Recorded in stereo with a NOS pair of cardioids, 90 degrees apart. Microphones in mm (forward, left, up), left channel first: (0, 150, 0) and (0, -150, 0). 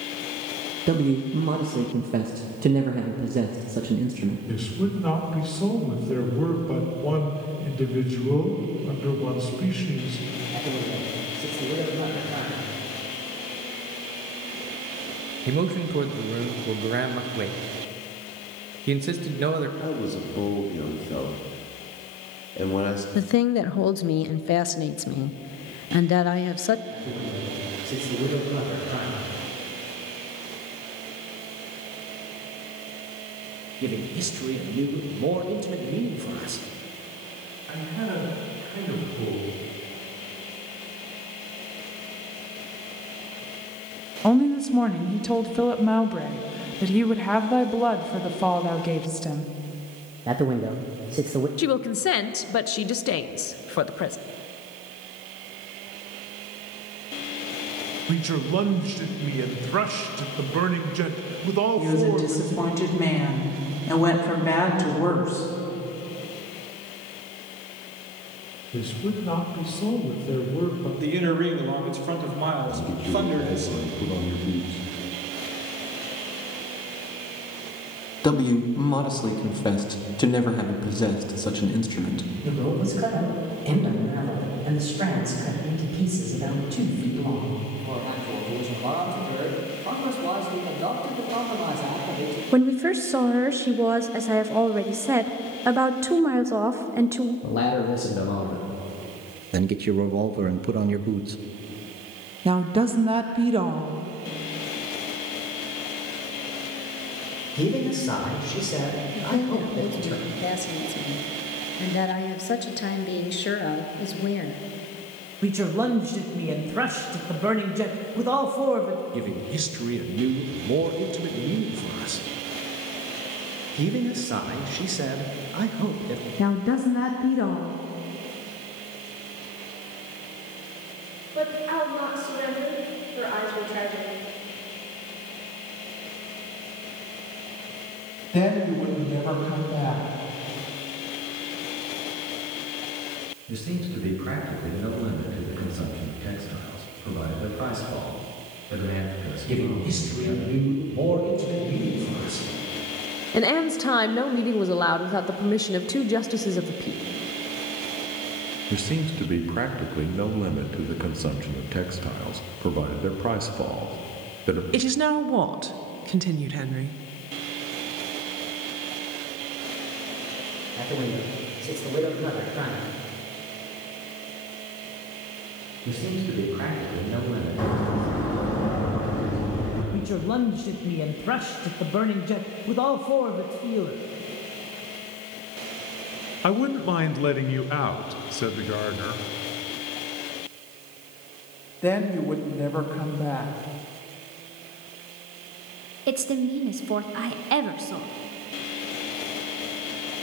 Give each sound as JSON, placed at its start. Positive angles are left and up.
{"t": 0.9, "sound": "a man speaking", "azimuth_deg": -30, "distance_m": 0.8}
{"t": 4.5, "sound": "a man speaking", "azimuth_deg": 0, "distance_m": 4.5}
{"t": 10.5, "sound": "a man speaking", "azimuth_deg": -20, "distance_m": 3.5}
{"t": 15.5, "sound": "a man speaking", "azimuth_deg": -35, "distance_m": 0.9}
{"t": 19.8, "sound": "a man speaking", "azimuth_deg": 25, "distance_m": 1.5}
{"t": 23.1, "sound": "a woman speaking", "azimuth_deg": 65, "distance_m": 0.5}
{"t": 26.9, "sound": "a man speaking", "azimuth_deg": -30, "distance_m": 3.5}
{"t": 33.8, "sound": "a man speaking", "azimuth_deg": -45, "distance_m": 1.6}
{"t": 37.7, "sound": "a man speaking", "azimuth_deg": -65, "distance_m": 3.5}
{"t": 44.2, "sound": "a woman speaking", "azimuth_deg": 0, "distance_m": 1.0}
{"t": 50.3, "sound": "a man speaking", "azimuth_deg": -15, "distance_m": 0.9}
{"t": 51.6, "sound": "a woman speaking", "azimuth_deg": 50, "distance_m": 0.7}
{"t": 58.1, "sound": "a man speaking", "azimuth_deg": -60, "distance_m": 1.3}
{"t": 61.8, "sound": "a woman speaking", "azimuth_deg": 10, "distance_m": 3.0}
{"t": 68.7, "sound": "a man speaking", "azimuth_deg": 20, "distance_m": 2.5}
{"t": 71.0, "sound": "a man speaking", "azimuth_deg": -35, "distance_m": 2.0}
{"t": 72.7, "sound": "a man speaking", "azimuth_deg": 20, "distance_m": 1.5}
{"t": 78.2, "sound": "a man speaking", "azimuth_deg": 15, "distance_m": 1.5}
{"t": 82.4, "sound": "a man speaking", "azimuth_deg": -20, "distance_m": 5.5}
{"t": 87.7, "sound": "a man speaking", "azimuth_deg": -25, "distance_m": 3.0}
{"t": 92.5, "sound": "a woman speaking", "azimuth_deg": -10, "distance_m": 0.9}
{"t": 97.4, "sound": "a man speaking", "azimuth_deg": 45, "distance_m": 1.2}
{"t": 99.5, "sound": "a man speaking", "azimuth_deg": -30, "distance_m": 0.6}
{"t": 102.5, "sound": "a woman speaking", "azimuth_deg": -20, "distance_m": 1.1}
{"t": 107.5, "sound": "a man speaking", "azimuth_deg": 15, "distance_m": 3.5}
{"t": 109.2, "sound": "a woman speaking", "azimuth_deg": 35, "distance_m": 1.3}
{"t": 115.4, "sound": "a man speaking", "azimuth_deg": -10, "distance_m": 1.3}
{"t": 119.1, "sound": "a man speaking", "azimuth_deg": -45, "distance_m": 1.3}
{"t": 123.8, "sound": "a man speaking", "azimuth_deg": -40, "distance_m": 1.4}
{"t": 126.4, "sound": "a woman speaking", "azimuth_deg": 45, "distance_m": 1.0}
{"t": 131.3, "sound": "a woman speaking", "azimuth_deg": -30, "distance_m": 4.5}
{"t": 138.3, "sound": "a woman speaking", "azimuth_deg": 25, "distance_m": 6.0}
{"t": 143.5, "sound": "a man speaking", "azimuth_deg": -65, "distance_m": 4.5}
{"t": 149.5, "sound": "a man speaking", "azimuth_deg": -30, "distance_m": 5.0}
{"t": 153.3, "sound": "a woman speaking", "azimuth_deg": 15, "distance_m": 0.8}
{"t": 158.7, "sound": "a man speaking", "azimuth_deg": -30, "distance_m": 1.2}
{"t": 164.7, "sound": "a woman speaking", "azimuth_deg": -40, "distance_m": 0.6}
{"t": 170.8, "sound": "a man speaking", "azimuth_deg": -15, "distance_m": 4.0}
{"t": 175.8, "sound": "a man speaking", "azimuth_deg": -70, "distance_m": 1.9}
{"t": 177.6, "sound": "a door slam", "azimuth_deg": 10, "distance_m": 5.0}
{"t": 179.9, "sound": "a man speaking", "azimuth_deg": 60, "distance_m": 0.7}
{"t": 186.4, "sound": "a man speaking", "azimuth_deg": 50, "distance_m": 0.9}
{"t": 191.8, "sound": "a woman speaking", "azimuth_deg": 10, "distance_m": 1.8}
{"t": 196.1, "sound": "a woman speaking", "azimuth_deg": -45, "distance_m": 0.9}